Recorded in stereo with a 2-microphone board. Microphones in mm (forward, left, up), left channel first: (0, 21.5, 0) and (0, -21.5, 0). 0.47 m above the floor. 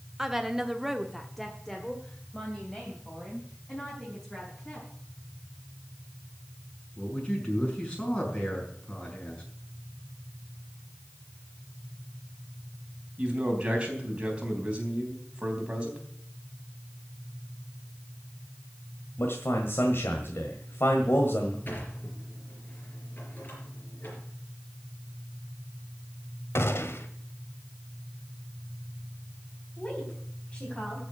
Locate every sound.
0.2 s a woman speaking: 10° right (ahead or behind), 1.7 m; by 4.9 s 10° left (ahead or behind), 6.5 m
7.0 s a man speaking: 25° left (ahead or behind), 6 m
13.2 s a man speaking: 25° right (ahead or behind), 4 m
19.2 s a man speaking: 60° left (ahead or behind), 1.9 m
21.6 s a sliding door: 45° left (ahead or behind), 4.5 m
26.6 s a gunshot: 75° left (ahead or behind), 1.3 m
29.8 s a woman speaking: 25° left (ahead or behind), 4 m